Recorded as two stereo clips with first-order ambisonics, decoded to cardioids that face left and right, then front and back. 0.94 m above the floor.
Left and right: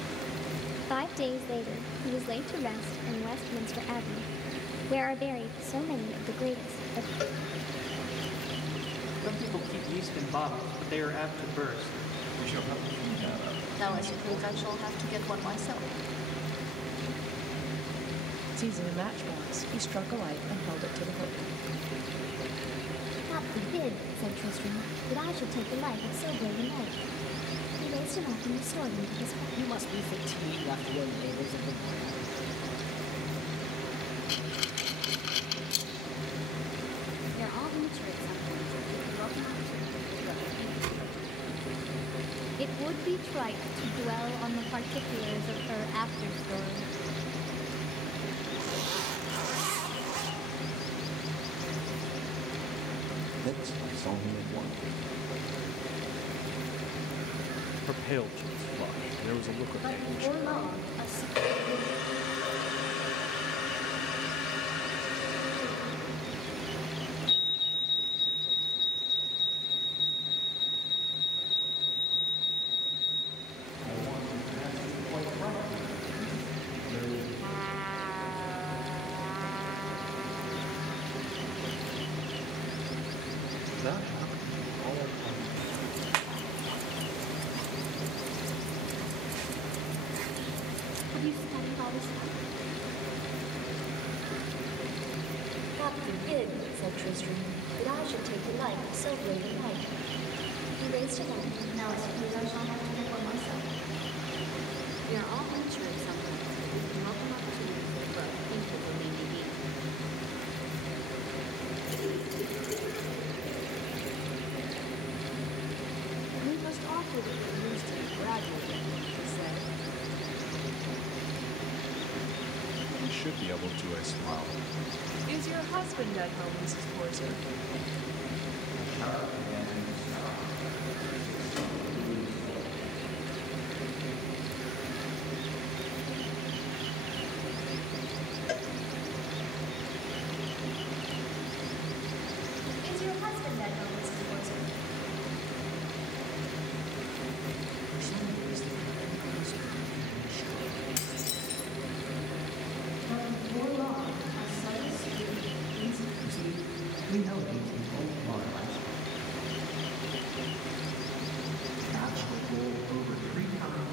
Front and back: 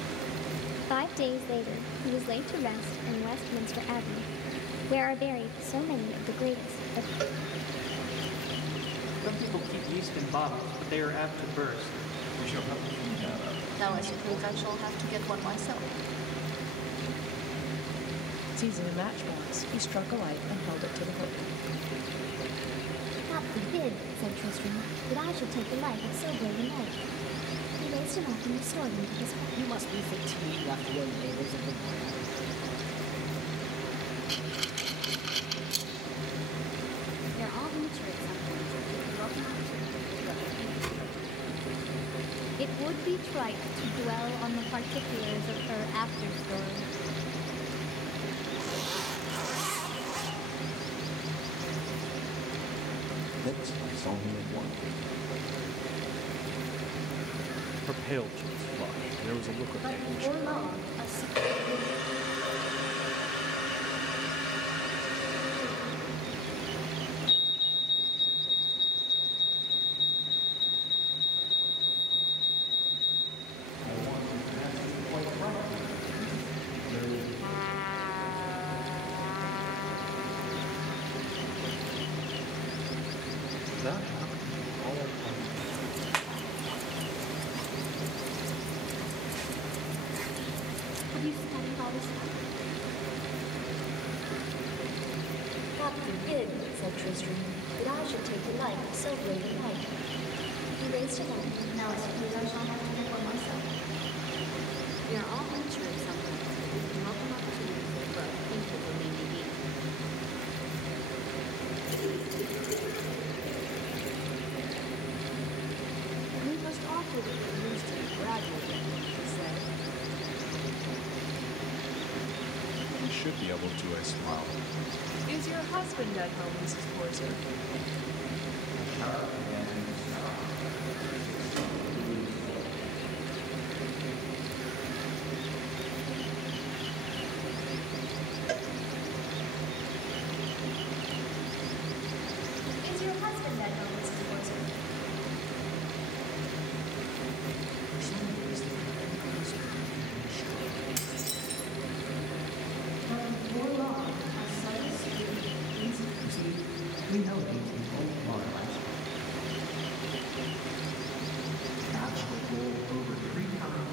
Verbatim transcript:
Five days later, he was laid to rest in Westminster Abbey, where are buried so many of the greatest of them. Some people keep yeast in bottles, but they are apt to burst. We shall have to clean that up. Now I suppose I shall have to get one myself. Seizing a matchbox, he struck a light and held it to the hook. God forbid, said Tristram, that I should take the life of so brave a knight. He raised him up and restored him to his home. You must be fatigued after your labors of the morning. They're all mature sometimes. It would be trite to dwell on the particulars of her after story. That's my song in one. Her pale cheeks flushed, and there was a look of anguish. But before long, a secret... should be able to, I smile. Is your husband at home, Missus Porter? Is your husband at home, Missus Porter? We know these people are last. That's the goal over three times.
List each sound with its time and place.
0.9 s a woman speaking: 15° left, 0.9 m
7.2 s a cowbell: 135° left, 1.0 m
9.2 s a man speaking: 25° left, 2 m
12.4 s a man speaking: 70° right, 5 m
13.8 s a woman speaking: 150° left, 1.8 m
18.6 s a woman speaking: 25° right, 1.2 m
23.3 s a woman speaking: 145° left, 1.0 m
29.6 s a man speaking: 115° left, 1.7 m
34.3 s breathing: 90° left, 3.5 m
37.3 s a woman speaking: 70° left, 2.5 m
40.8 s a whoosh: 85° right, 6.5 m
42.6 s a woman speaking: 5° right, 0.6 m
48.6 s a zipper: 100° right, 3.5 m
53.4 s a man speaking: 55° right, 2.5 m
57.9 s a man speaking: 95° left, 0.7 m
59.8 s a woman speaking: 90° left, 3 m
61.4 s a blender: 50° left, 4.5 m
67.3 s a fire alarm: 30° left, 3 m
73.8 s a man speaking: 20° left, 5.5 m
77.4 s a trumpet: 20° right, 0.8 m
83.7 s a man speaking: 70° right, 3.5 m
85.6 s ticking: 95° right, 1.8 m
91.1 s a woman speaking: 80° right, 2 m
95.8 s a woman speaking: 55° right, 3 m
101.8 s a woman speaking: 25° right, 9 m
105.1 s a woman speaking: 105° right, 3 m
111.9 s a splash: 20° left, 8 m
116.4 s a woman speaking: 85° left, 1.9 m
123.0 s a man speaking: 10° left, 1.5 m
125.3 s a woman speaking: 60° right, 1.4 m
128.8 s a man speaking: 40° left, 7.5 m
131.6 s an explosion: 150° left, 1.9 m
138.5 s a cowbell: 135° left, 1.2 m
142.8 s a woman speaking: 5° right, 5.5 m
147.9 s a man speaking: 85° right, 7 m
151.0 s dishes clattering: 80° left, 4.5 m
153.0 s a woman speaking: 45° left, 8 m
156.2 s a man speaking: 10° right, 6.5 m
161.8 s a woman speaking: 70° right, 7 m